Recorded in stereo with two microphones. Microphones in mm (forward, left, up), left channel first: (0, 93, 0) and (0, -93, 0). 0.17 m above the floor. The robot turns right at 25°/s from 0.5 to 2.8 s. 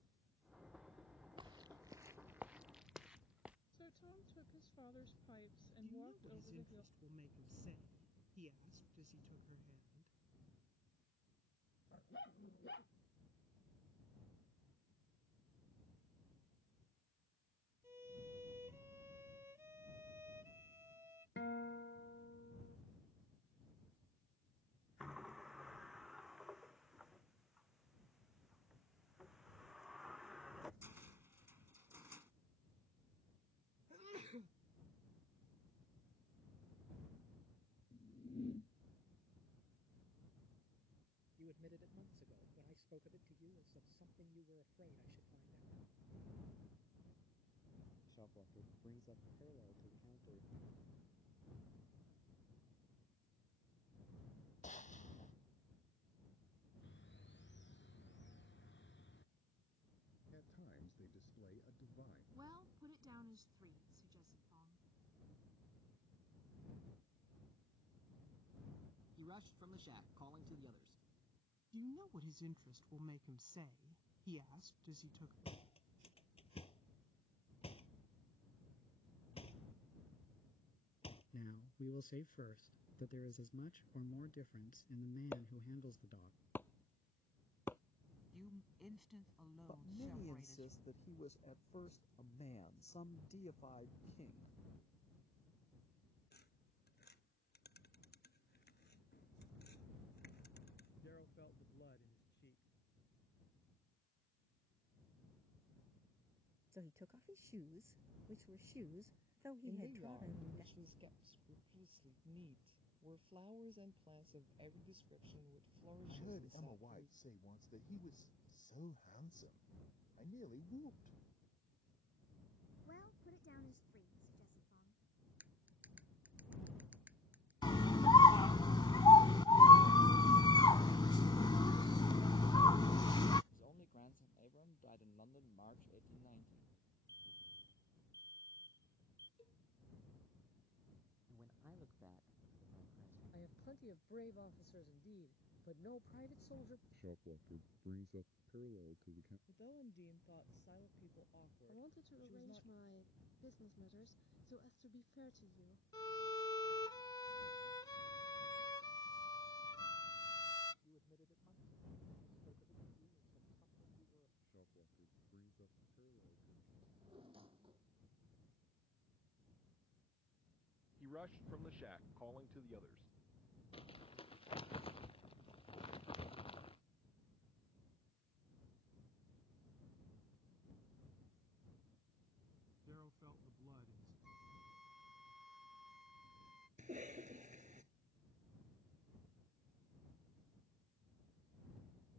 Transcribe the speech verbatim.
So Tom took his father's pipes and walked over the hill. His interest will make him say, he asked as he took her hand. You admitted it months ago, when I spoke of it to you as of something you were afraid I should find out. Shopwalker brings up parallel to the counter. At times, they display a divine. Well, put it down as three, suggested Fong. He rushed from the shack, calling to the others. Do you know what his interest will make him say? He asked as he took... Now, we will say first that there is as much or more difference in the man who handles the dog. You instants alone but many insist that he was at first a man, some deified king. Darrow felt the blood in his cheeks. So he took off his shoes, which were shoes, though he in had trodden them. Which was kept scrupulously neat, were flowers and plants of every description which flourishes. I heard Emma White say once that he was so handsome, I nearly whooped. Well, put it down as three, suggested Fong. His only grandson, Abram, died in London, March eighteen ninety. When I look back, I have plenty of brave officers indeed, but no private soldier. Shopwalker brings up parallel to the camp. Though Undine thought silent people awkward, I wanted to arrange not... my business matters so as to be fair to you. You admitted it months ago. I spoke of it to you as something you were. Shopwalker brings up parallel to the camp. He rushed from the shack, calling to the others. Darrow felt the blood in his...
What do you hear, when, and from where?
1.4 s footsteps: 25° right (ahead or behind); by 3.5 s 5° right (ahead or behind)
3.7 s a woman speaking: 25° left (ahead or behind)
5.8 s a woman speaking: 40° right (ahead or behind)
11.9 s a dog barking: 75° left (ahead or behind)
17.8 s a violin: 15° right (ahead or behind)
21.4 s a guitar: 75° left (ahead or behind)
25.0 s a sliding door: centre (ahead or behind)
30.8 s a cupboard door: 15° right (ahead or behind)
33.9 s a sneeze: 40° right (ahead or behind)
37.9 s a whoosh: 35° left (ahead or behind)
41.4 s a man speaking: 60° right (ahead or behind)
48.1 s a man speaking: 20° left (ahead or behind)
54.6 s a gunshot: 40° left (ahead or behind)
56.8 s a bird: 75° left (ahead or behind)
60.3 s a man speaking: 80° left
62.3 s a woman speaking: 20° right (ahead or behind)
69.2 s a man speaking: 25° right (ahead or behind)
71.7 s a woman speaking: 25° right (ahead or behind)
75.5 s a door slam: 30° left (ahead or behind)
81.3 s a man speaking: 50° left (ahead or behind)
85.3 s chopping: 10° left (ahead or behind)
88.3 s a woman speaking: centre (ahead or behind)
89.7 s a man speaking: 35° left (ahead or behind)
96.3 s tapping: 60° left (ahead or behind)
101.0 s a man speaking: 65° left (ahead or behind)
106.7 s a woman speaking: 15° right (ahead or behind)
109.6 s a woman speaking: 30° right (ahead or behind)
116.1 s a man speaking: 45° left (ahead or behind)
122.8 s a woman speaking: 80° left
125.4 s cutlery clinking: 10° right (ahead or behind)
127.6 s a scream: 25° left (ahead or behind)
133.5 s a man speaking: 45° left (ahead or behind)
137.1 s a fire alarm: 65° left (ahead or behind)
139.4 s a cowbell: 30° left (ahead or behind)
141.3 s a man speaking: 10° right (ahead or behind)
143.3 s a man speaking: 60° left (ahead or behind)
146.9 s a man speaking: 65° right (ahead or behind)
149.5 s a woman speaking: 70° left (ahead or behind)
151.7 s a woman speaking: 75° left (ahead or behind)
155.9 s a violin: 20° left (ahead or behind)
160.8 s a man speaking: 20° left (ahead or behind)
164.4 s a man speaking: 75° left (ahead or behind)
166.8 s a drawer: 30° right (ahead or behind)
171.0 s a man speaking: 5° right (ahead or behind)
173.7 s crumpling: 30° left (ahead or behind)
182.9 s a man speaking: 20° right (ahead or behind)
184.2 s a flute: centre (ahead or behind)
186.8 s a cough: 40° right (ahead or behind)